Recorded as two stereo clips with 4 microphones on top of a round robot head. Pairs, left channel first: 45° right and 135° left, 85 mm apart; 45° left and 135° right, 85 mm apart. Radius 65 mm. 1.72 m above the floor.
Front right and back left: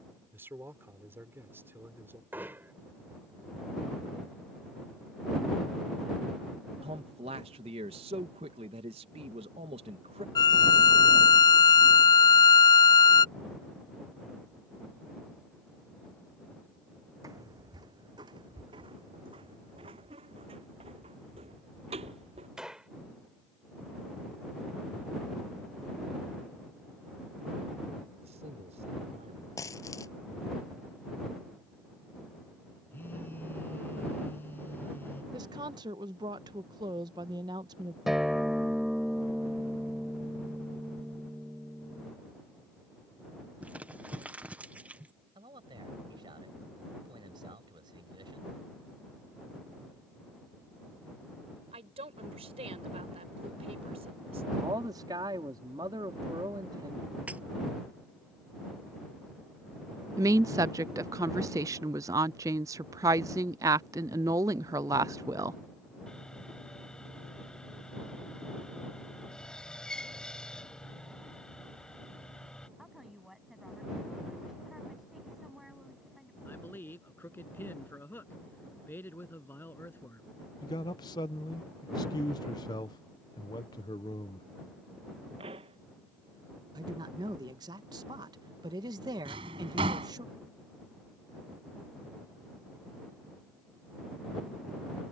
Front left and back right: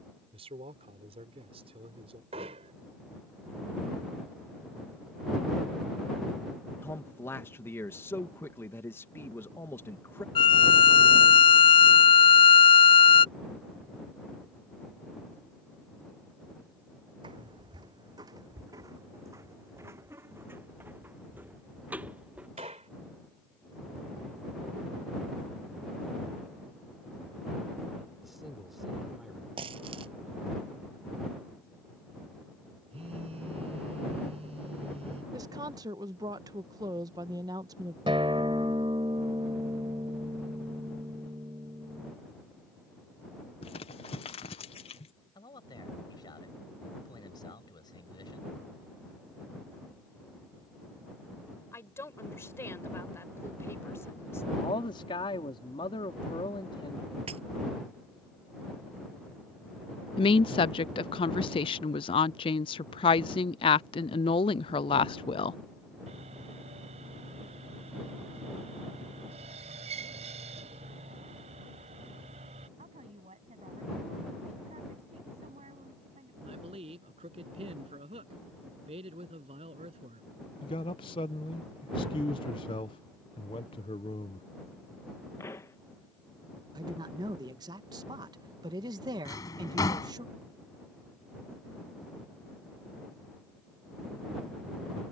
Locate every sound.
0.3 s a man speaking: 155° right
2.3 s hammering: 155° right
6.8 s a man speaking: 110° left
10.3 s a violin: 10° left
17.2 s footsteps: 170° right; by 22.5 s 150° left
22.6 s a gunshot: 140° right
28.2 s a man speaking: 135° left
29.6 s a dropped coin: 100° right
32.9 s a phone buzzing: 115° right
35.3 s a woman speaking: straight behind
38.1 s a guitar: 140° right
43.6 s crumpling: 60° left
45.4 s a man speaking: 90° left
51.7 s a woman speaking: 110° left
54.6 s a man speaking: 80° left
57.3 s breaking glass: 150° right
60.2 s a woman speaking: 75° left
66.1 s sawing: 125° right
72.8 s a woman speaking: 135° right
76.5 s a man speaking: 115° right
80.6 s a man speaking: 5° left
85.4 s a pop: 105° left
86.8 s a woman speaking: straight behind
89.2 s a drawer: 100° left